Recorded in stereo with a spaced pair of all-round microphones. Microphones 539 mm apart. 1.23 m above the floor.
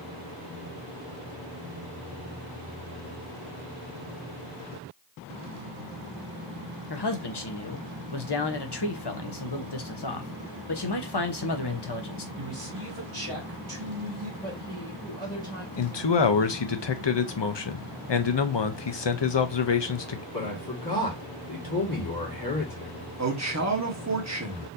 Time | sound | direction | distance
6.9 | a man speaking | 50° left (ahead or behind) | 0.8 m
12.3 | a man speaking | 65° right (ahead or behind) | 2 m
14.4 | a woman speaking | 20° left (ahead or behind) | 1.5 m
15.8 | a man speaking | 55° left (ahead or behind) | 0.6 m
20.3 | a man speaking | 40° left (ahead or behind) | 1.7 m
23.2 | a man speaking | 30° right (ahead or behind) | 1.0 m